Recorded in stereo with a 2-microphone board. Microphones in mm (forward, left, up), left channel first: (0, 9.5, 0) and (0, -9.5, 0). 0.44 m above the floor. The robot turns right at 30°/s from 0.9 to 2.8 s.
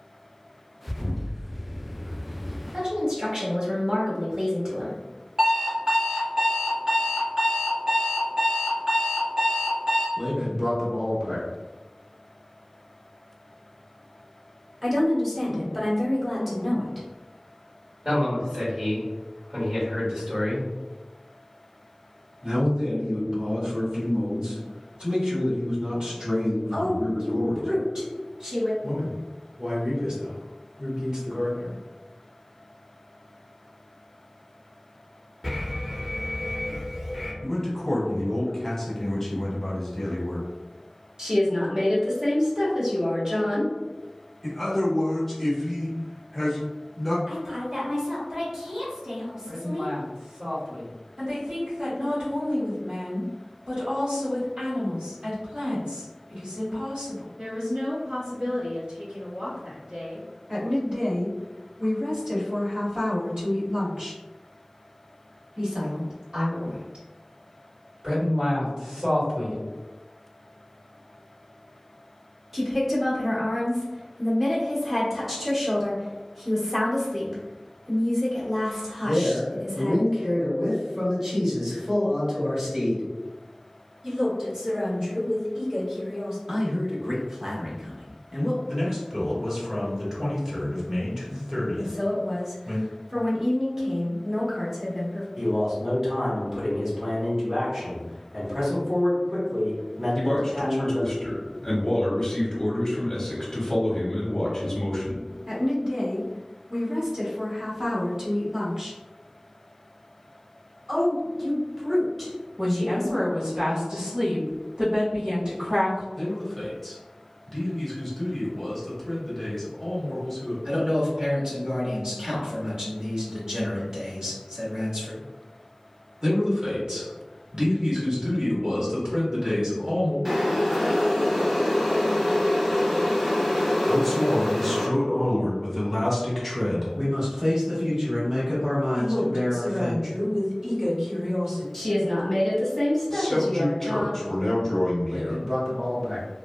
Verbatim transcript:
Such an instruction was remarkably pleasing to him. Lynn had brought the ball back. I don't understand it, but I'm very glad to know it. No, said he, when he had heard the story. Now and then he would pause for a few moments to make sure that he was not straying from oh, the river you brute! She would... Woman, why read this now? Repeats the gardener. He went to court in the old cassock in which he went about his daily work. She is not made of the same stuff as you are, John. In other words, if he has not... I thought of that myself, but I can't stay home, Cicely. Laughed softly. And they think that not only with men, but also with animals and plants, it is impossible. There was no possibility of taking a walk that day. At midday, we rested for a half hour to eat lunch. Be silent, I will write. Breton laughed softly. She picked him up in her arms, and the minute his head touched her shoulder, he was sound asleep. The music at last hushed there, in his head. The wind carried a whiff from the cheeses full onto our steed. He looked at Sir Andrew with eager curiosity. I heard a great clattering coming. And what? The next bill was from the twenty-third of May to the thirtieth. And so it was. When? For when evening came, no cards had been perfect. He lost no time in putting his plan into action, and pressing forward quickly meant he marched towards Worcester, and Waller received orders from Essex to follow him and watch his motion. At midday, we rested for a half hour to eat lunch. Oh, you brute! When the emperor was fast asleep, the bed began to crack. They were the fates. Deities whose duty it was to thread the days of all mortals who have... I don't know if parents and guardians count for much in these degenerate days, said Ransford. They were the fates. Deities whose duty it was to thread the days of all mortals... Once more, he strode onward with elastic tread. We must face the future and make up our minds to bear our fate. With eager curiosity. She is not made of the same stuff as you are, John. Subject turrets were now drawing near. They brought the ball back.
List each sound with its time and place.
0.9 s an explosion: 170° right, 1.0 m; by 2.6 s 120° right, 1.0 m
2.7 s a woman speaking: 40° right (ahead or behind), 1.0 m; by 5.0 s 35° right (ahead or behind), 1.0 m
5.4 s an alarm clock: 50° right (ahead or behind), 1.3 m
10.2 s a man speaking: 20° right (ahead or behind), 0.7 m
14.8 s a woman speaking: 10° right (ahead or behind), 1.0 m
18.1 s a man speaking: 40° right (ahead or behind), 1.6 m
22.4 s a man speaking: 70° right (ahead or behind), 1.9 m
26.7 s a woman speaking: 40° right (ahead or behind), 1.8 m
28.8 s a man speaking: 40° right (ahead or behind), 1.1 m
35.4 s an alarm: 20° right (ahead or behind), 0.9 m
37.4 s a man speaking: 20° left (ahead or behind), 1.1 m
41.2 s a woman speaking: 30° right (ahead or behind), 1.0 m
44.4 s a man speaking: 15° left (ahead or behind), 0.8 m
47.3 s a woman speaking: 30° right (ahead or behind), 1.4 m
49.5 s a man speaking: 40° right (ahead or behind), 1.5 m
51.2 s a woman speaking: 65° right (ahead or behind), 1.9 m
57.4 s a woman speaking: 55° right (ahead or behind), 1.8 m
60.5 s a woman speaking: 55° right (ahead or behind), 1.8 m
65.6 s a woman speaking: 60° right (ahead or behind), 1.6 m
68.0 s a man speaking: 45° right (ahead or behind), 1.6 m
72.5 s a woman speaking: 5° right (ahead or behind), 1.0 m
79.0 s a man speaking: 25° right (ahead or behind), 1.3 m
84.0 s a woman speaking: 30° right (ahead or behind), 1.5 m
86.5 s a man speaking: 20° right (ahead or behind), 0.7 m
88.7 s a man speaking: 20° right (ahead or behind), 1.1 m
91.8 s a woman speaking: 20° right (ahead or behind), 0.9 m
95.4 s a man speaking: 30° right (ahead or behind), 1.3 m
100.2 s a man speaking: 20° left (ahead or behind), 1.0 m
105.5 s a woman speaking: 25° right (ahead or behind), 0.8 m
110.9 s a woman speaking: 5° right (ahead or behind), 1.5 m
112.6 s a woman speaking: 55° right (ahead or behind), 1.7 m
116.2 s a man speaking: 15° left (ahead or behind), 1.0 m
120.7 s a man speaking: 35° right (ahead or behind), 1.1 m
126.2 s a man speaking: 35° right (ahead or behind), 1.2 m
130.2 s boiling: 5° right (ahead or behind), 1.0 m
133.9 s a man speaking: centre (ahead or behind), 1.2 m
136.9 s a man speaking: 25° right (ahead or behind), 0.9 m
138.9 s a woman speaking: 30° right (ahead or behind), 1.6 m
141.7 s a woman speaking: 10° left (ahead or behind), 1.2 m
143.1 s a man speaking: 30° left (ahead or behind), 1.1 m
145.1 s a man speaking: 25° right (ahead or behind), 0.9 m